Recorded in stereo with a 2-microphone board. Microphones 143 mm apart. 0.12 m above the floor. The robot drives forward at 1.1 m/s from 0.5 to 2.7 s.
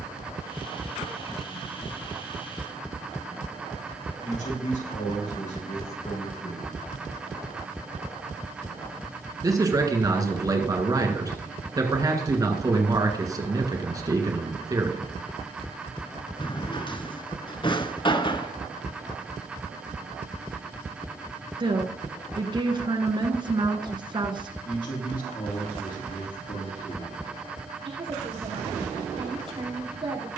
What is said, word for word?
Each of these calls was a gift from the Creator. This is recognized of late by writers that perhaps do not fully mark its significance to economic theory. Still, it gave her an immense amount of satisfaction. Each of these calls was a gift from the Creator. I hesitated a moment and returned with gratitude.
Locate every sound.
4.2 s a man speaking: 60° left (ahead or behind), 6 m
9.4 s a man speaking: 25° right (ahead or behind), 1.8 m
16.4 s a drawer: 35° left (ahead or behind), 0.6 m
21.6 s a woman speaking: 35° right (ahead or behind), 1.5 m
24.7 s a man speaking: 65° left (ahead or behind), 4 m
27.9 s a woman speaking: 35° right (ahead or behind), 4.5 m